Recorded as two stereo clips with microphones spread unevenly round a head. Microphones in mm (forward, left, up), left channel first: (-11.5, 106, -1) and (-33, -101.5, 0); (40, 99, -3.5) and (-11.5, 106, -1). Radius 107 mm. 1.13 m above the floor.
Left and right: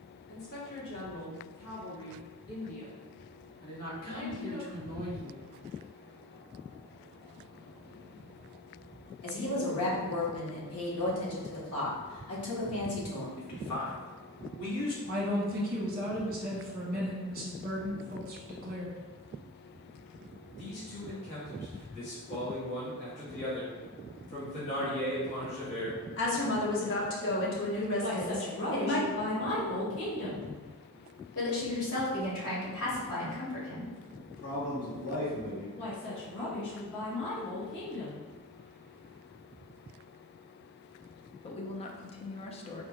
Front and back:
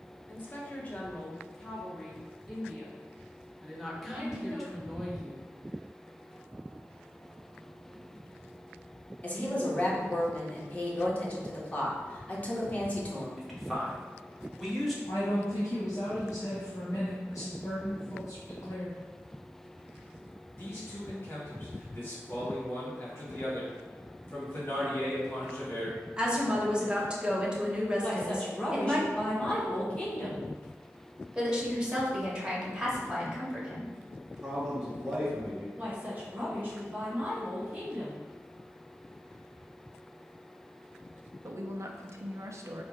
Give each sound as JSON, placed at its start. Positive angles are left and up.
{"t": 0.3, "sound": "a woman speaking", "azimuth_deg": 35, "distance_m": 1.0}
{"t": 3.6, "sound": "a woman speaking", "azimuth_deg": 80, "distance_m": 1.4}
{"t": 9.2, "sound": "a woman speaking", "azimuth_deg": 55, "distance_m": 1.4}
{"t": 13.4, "sound": "a man speaking", "azimuth_deg": 80, "distance_m": 1.5}
{"t": 15.1, "sound": "a woman speaking", "azimuth_deg": -45, "distance_m": 1.1}
{"t": 20.6, "sound": "a man speaking", "azimuth_deg": 40, "distance_m": 1.5}
{"t": 26.2, "sound": "a woman speaking", "azimuth_deg": 100, "distance_m": 1.2}
{"t": 28.0, "sound": "a woman speaking", "azimuth_deg": 60, "distance_m": 1.5}
{"t": 31.4, "sound": "a woman speaking", "azimuth_deg": 95, "distance_m": 1.9}
{"t": 34.2, "sound": "a man speaking", "azimuth_deg": 85, "distance_m": 1.3}
{"t": 35.8, "sound": "a woman speaking", "azimuth_deg": 110, "distance_m": 1.7}
{"t": 41.4, "sound": "a woman speaking", "azimuth_deg": 145, "distance_m": 0.6}